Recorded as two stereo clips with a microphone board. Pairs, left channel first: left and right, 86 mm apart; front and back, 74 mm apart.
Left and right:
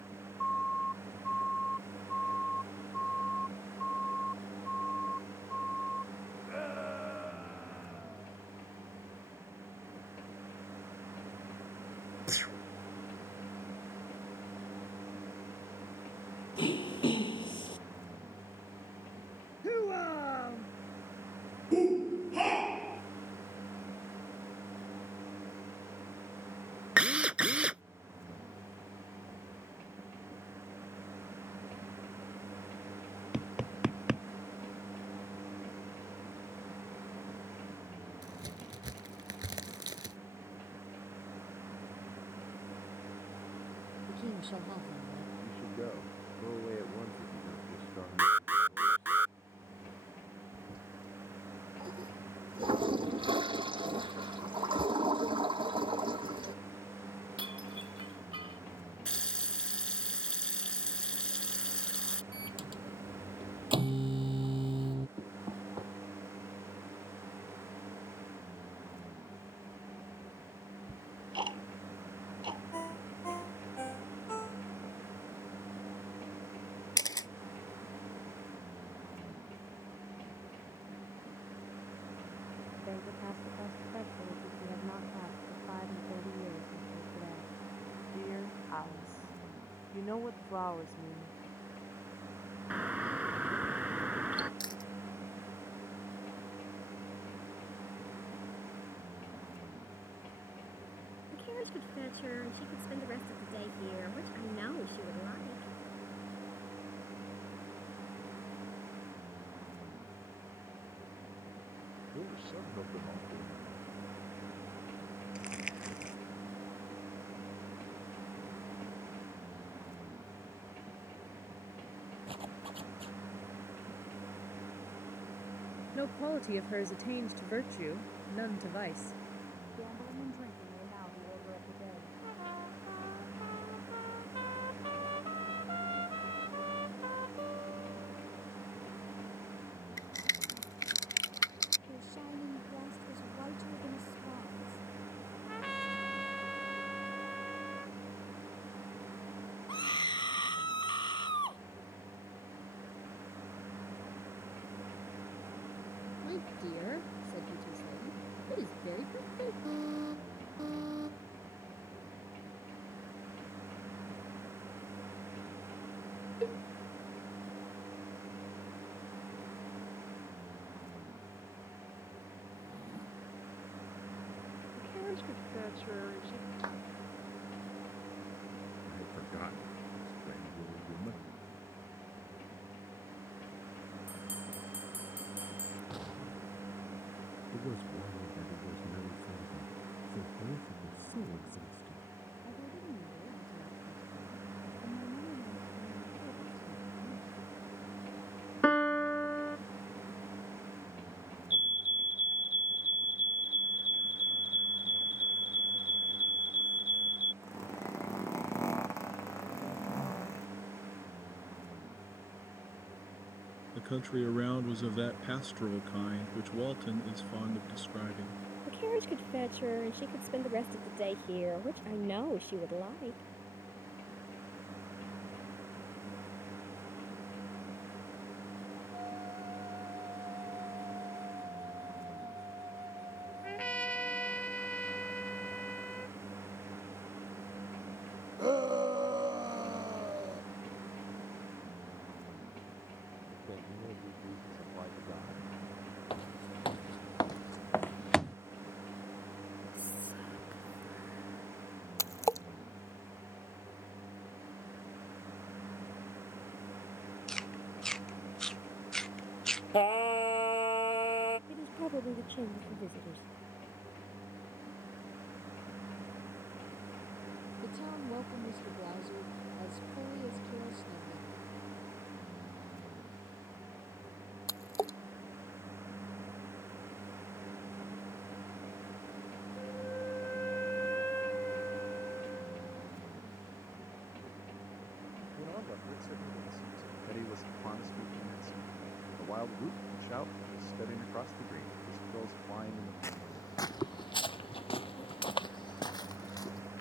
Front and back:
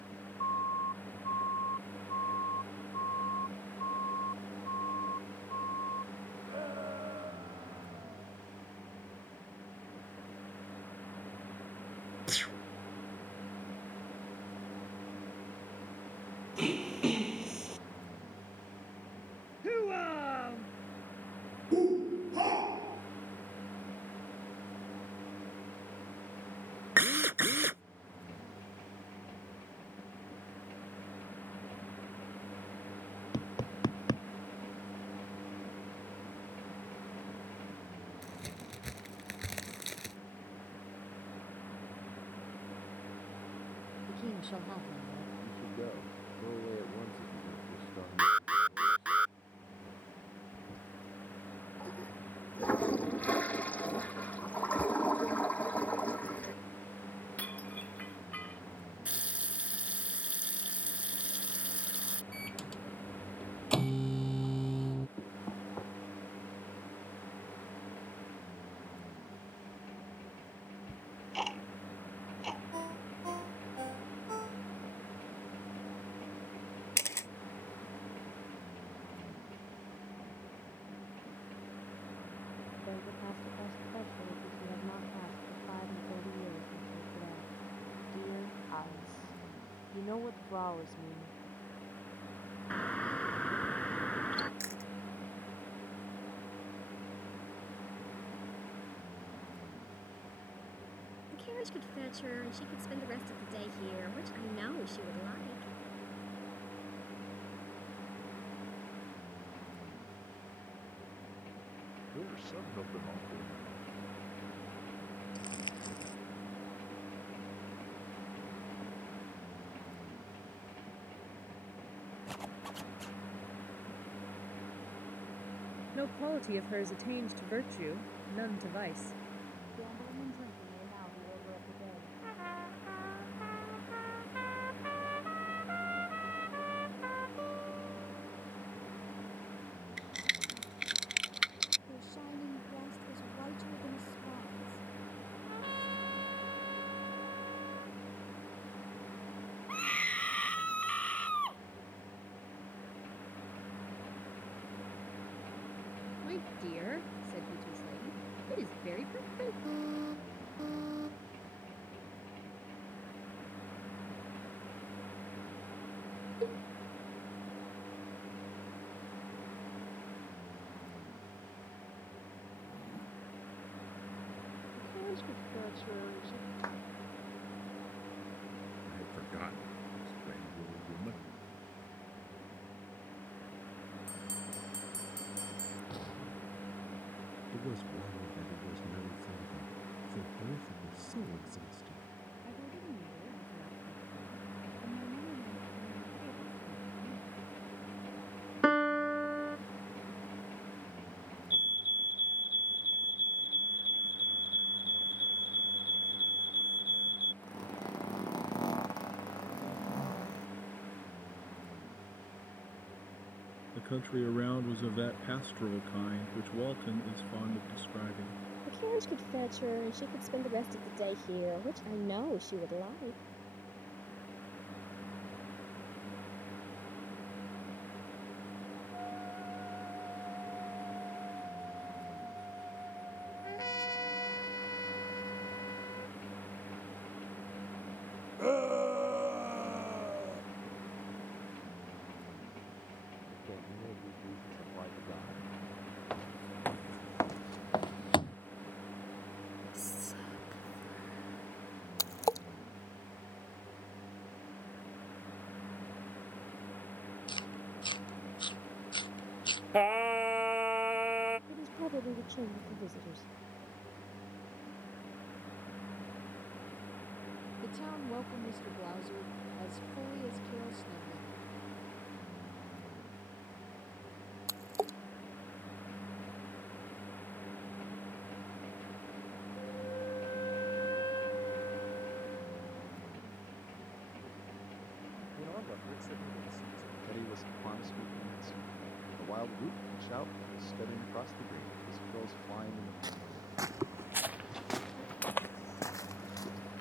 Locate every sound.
0.4 s a siren: 10° left; by 6.0 s 5° left
6.5 s a shout: straight behind
12.3 s a gunshot: 90° right
16.6 s throat clearing: 100° left
19.6 s a shout: 75° left
21.7 s a shout: 175° right
27.0 s a drill: 155° right
33.3 s knocking: 10° right
38.2 s a crack: 85° right
44.1 s a woman speaking: 100° right
45.4 s a man speaking: 20° left
48.2 s an alarm: 125° right
50.5 s a toilet flushing: 70° right
57.4 s dishes clattering: 70° right
59.0 s a running tap: 145° left
62.3 s a microwave: 80° right
65.2 s knocking: 60° right
70.9 s ticking: 90° right
72.7 s a ringtone: 155° left
77.0 s a camera shutter: 50° left
82.8 s a woman speaking: 30° right
88.1 s a woman speaking: 25° left
92.7 s a doorbell: 45° right
94.6 s chewing: 125° left
101.3 s a woman speaking: 85° left
112.1 s a man speaking: 90° right
115.3 s crumpling: 10° right
122.3 s a zipper: 90° right
126.0 s a woman speaking: 140° left
129.8 s a woman speaking: 145° right
132.2 s a trumpet: 110° right
137.4 s a guitar: 100° right
140.0 s a crack: 105° left
141.9 s a woman speaking: 40° right
145.5 s a trumpet: 175° right
149.7 s a scream: 70° left
156.2 s a woman speaking: 75° left
159.7 s an alarm: 135° right
166.4 s a cowbell: 165° right
172.5 s a drawer: 45° right
174.8 s a woman speaking: 15° right
176.6 s a clap: 45° right
178.9 s a man speaking: 100° left
184.1 s a bell: 20° right
185.9 s an explosion: 5° right
187.5 s a man speaking: 110° left
192.4 s a woman speaking: 120° left
198.6 s a piano: 125° left
201.5 s a fire alarm: 20° right
207.4 s a zipper: 30° left
213.8 s a man speaking: 5° left
218.7 s a woman speaking: 155° right
228.9 s a flute: 120° right
233.4 s a trumpet: 20° left
238.4 s a shout: 120° right
243.3 s a man speaking: 45° right
246.1 s footsteps: 80° left; by 248.3 s straight ahead
249.7 s whispering: 100° right
252.0 s a splash: 35° left
257.3 s chewing: 5° left
259.7 s singing: 110° left
261.5 s a woman speaking: 155° left
267.6 s a woman speaking: 85° right
274.5 s a splash: 135° left
279.6 s a flute: 25° left
285.4 s a man speaking: 130° right
287.0 s a man speaking: 30° left
293.0 s footsteps: 150° left; by 296.8 s 35° left